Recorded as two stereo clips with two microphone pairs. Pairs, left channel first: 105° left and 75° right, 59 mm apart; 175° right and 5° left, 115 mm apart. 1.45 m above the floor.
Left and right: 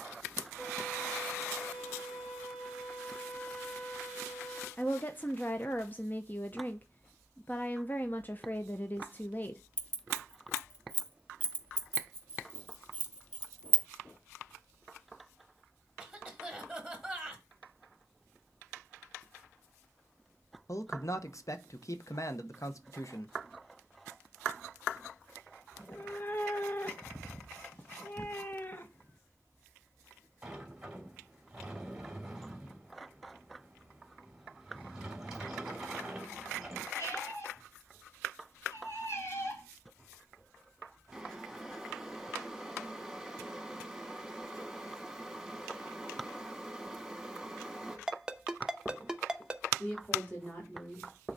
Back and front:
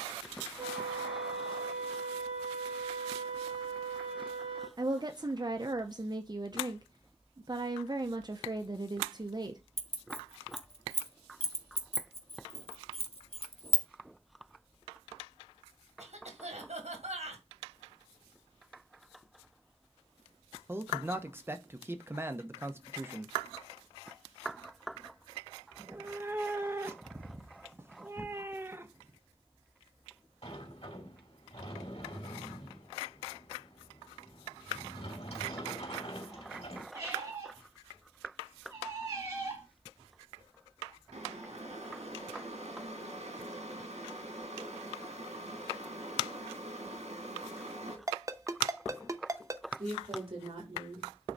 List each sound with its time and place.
0.6 s a flute: 20° left, 4.5 m
4.8 s a woman speaking: 50° left, 0.6 m
9.8 s keys jangling: 145° right, 1.5 m
16.0 s a cough: 20° left, 1.8 m
20.7 s a man speaking: 75° left, 0.9 m
25.7 s a cat meowing: 65° left, 0.8 m
30.4 s a sliding door: 155° right, 3 m
36.9 s a squeak: 65° left, 3.5 m
41.1 s boiling: 10° left, 1.8 m
48.1 s a ringtone: 10° right, 0.7 m
49.8 s a woman speaking: 45° left, 3.5 m